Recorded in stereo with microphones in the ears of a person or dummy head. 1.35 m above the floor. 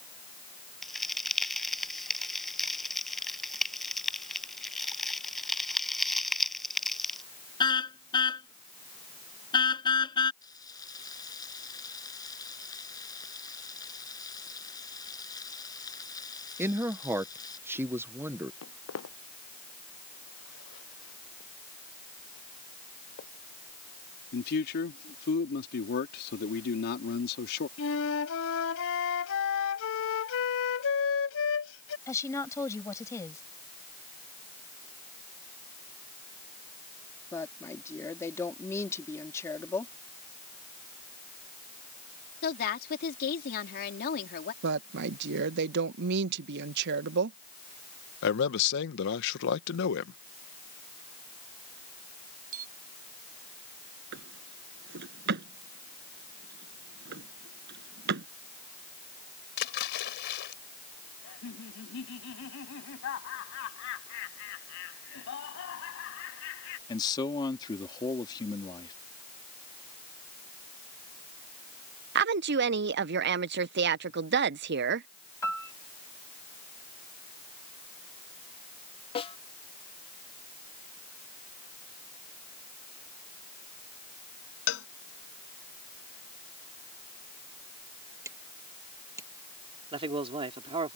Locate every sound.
0.8 s a crack: centre (ahead or behind)
7.6 s a car horn: 25° left (ahead or behind)
10.4 s frying: 25° left (ahead or behind)
16.6 s a man speaking: 15° right (ahead or behind)
18.6 s footsteps: 85° left; by 23.3 s 50° left (ahead or behind)
24.3 s a man speaking: 60° left (ahead or behind)
27.8 s a flute: 75° left (ahead or behind)
32.1 s a woman speaking: 15° left (ahead or behind)
37.3 s a woman speaking: 15° left (ahead or behind)
42.4 s a woman speaking: 50° left (ahead or behind)
44.6 s a woman speaking: 65° right (ahead or behind)
48.2 s a man speaking: 60° left (ahead or behind)
52.5 s a bell: 50° right (ahead or behind)
54.1 s a drawer: 60° right (ahead or behind)
59.6 s a splash: 60° left (ahead or behind)
61.2 s laughter: 70° left (ahead or behind)
66.9 s a man speaking: 25° left (ahead or behind)
72.2 s a woman speaking: 55° right (ahead or behind)
75.4 s a piano: 15° left (ahead or behind)
79.2 s a snare drum: 35° left (ahead or behind)
84.7 s a cowbell: 70° left (ahead or behind)
88.2 s hammering: 10° right (ahead or behind)
89.9 s a man speaking: 25° right (ahead or behind)